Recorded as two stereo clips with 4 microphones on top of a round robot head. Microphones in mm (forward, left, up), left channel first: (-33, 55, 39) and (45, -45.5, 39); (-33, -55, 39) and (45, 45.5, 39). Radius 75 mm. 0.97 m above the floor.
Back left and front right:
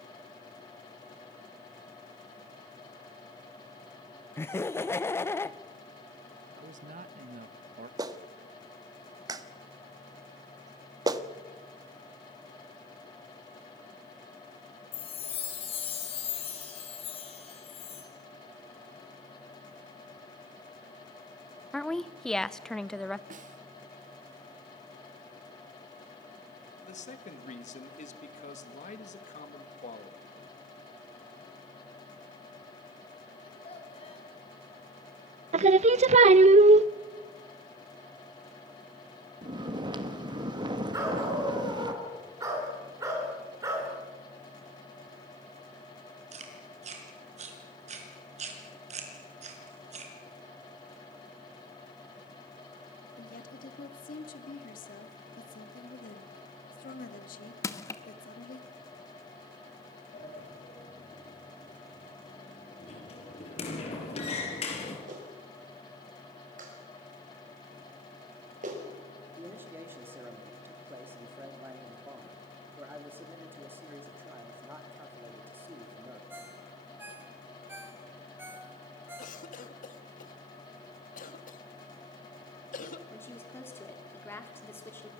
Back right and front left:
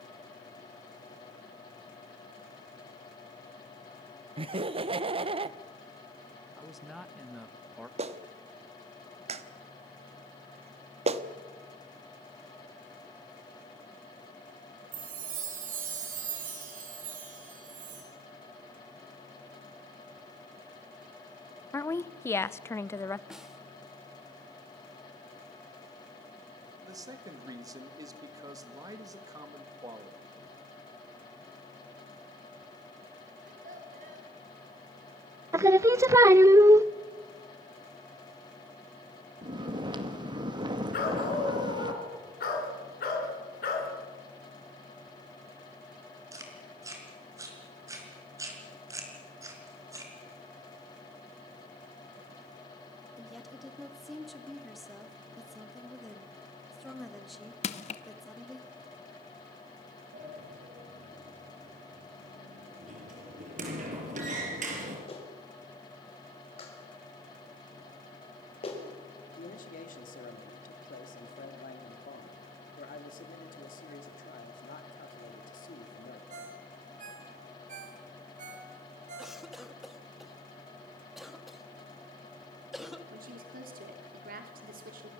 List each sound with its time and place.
4.4 s laughter: 65° left, 0.7 m
6.6 s a man speaking: 35° right, 0.8 m
8.0 s a clap: 10° left, 1.2 m
14.9 s a chime: 80° left, 5 m
21.7 s a woman speaking: 155° right, 0.7 m
23.3 s a snare drum: 35° right, 1.9 m
26.8 s a man speaking: 115° left, 1.9 m
33.4 s a child speaking: 80° left, 5 m
35.5 s singing: 15° right, 0.5 m
39.4 s snoring: straight ahead, 2 m
40.9 s a dog barking: 120° right, 6 m
46.3 s chewing: 15° right, 4.5 m
53.2 s a woman speaking: 140° left, 1.8 m
57.6 s crushing: 165° right, 1.3 m
60.1 s a sliding door: 85° left, 5.5 m
65.1 s a clap: 80° right, 5.5 m
69.4 s a man speaking: 125° right, 2.5 m
76.3 s a ringtone: 25° left, 3 m
79.2 s a cough: 140° left, 1.9 m
83.1 s a woman speaking: 55° left, 2.5 m